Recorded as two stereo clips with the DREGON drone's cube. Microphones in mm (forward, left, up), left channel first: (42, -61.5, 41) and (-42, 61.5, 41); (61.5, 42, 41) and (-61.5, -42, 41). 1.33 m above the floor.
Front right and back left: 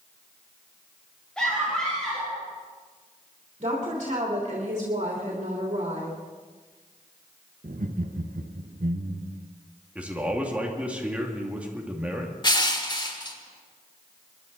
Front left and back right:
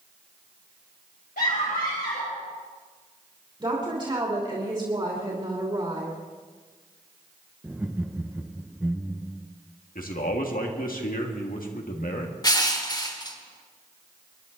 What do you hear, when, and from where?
1.4 s a scream: 30° left, 3 m
3.6 s a woman speaking: 160° left, 3 m
7.6 s laughter: 135° left, 0.8 m
9.9 s a man speaking: 45° left, 1.9 m
12.4 s crushing: 15° right, 1.2 m